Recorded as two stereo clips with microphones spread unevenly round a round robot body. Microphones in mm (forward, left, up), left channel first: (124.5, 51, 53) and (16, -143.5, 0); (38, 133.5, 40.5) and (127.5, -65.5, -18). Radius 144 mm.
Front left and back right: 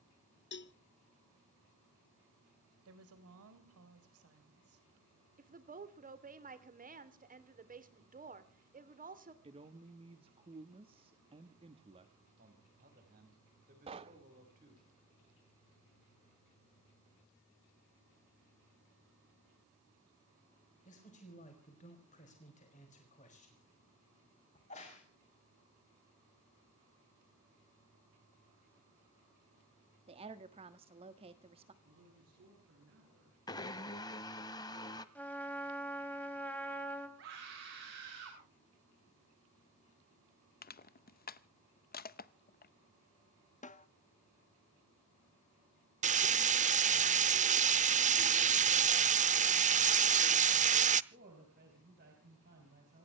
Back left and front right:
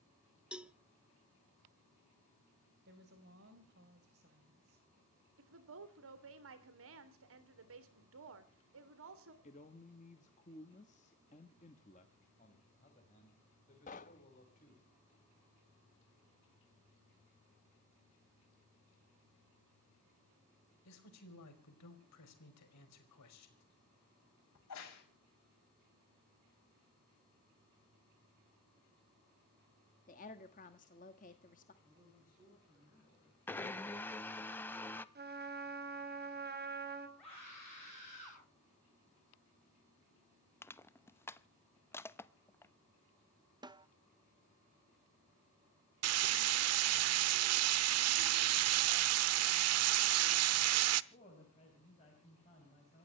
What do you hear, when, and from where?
0.5 s a cowbell: 20° left, 1.0 m
2.9 s a woman speaking: 115° right, 3.5 m
5.4 s a woman speaking: 70° right, 3 m
9.4 s a man speaking: 175° right, 1.1 m
12.4 s a man speaking: straight behind, 5.5 m
13.9 s knocking: 175° right, 0.5 m
20.9 s a man speaking: 130° left, 5 m
24.6 s a crack: 130° left, 5.5 m
30.1 s a woman speaking: straight behind, 1.3 m
31.8 s a man speaking: 145° right, 7.5 m
33.5 s a blender: 80° left, 0.7 m
35.1 s a trumpet: 25° right, 3.5 m
37.2 s a scream: 155° right, 8.5 m
40.6 s crushing: 20° left, 0.9 m
43.6 s a snare drum: straight ahead, 1.1 m
46.0 s frying: 55° right, 0.7 m
51.1 s a woman speaking: 175° right, 5 m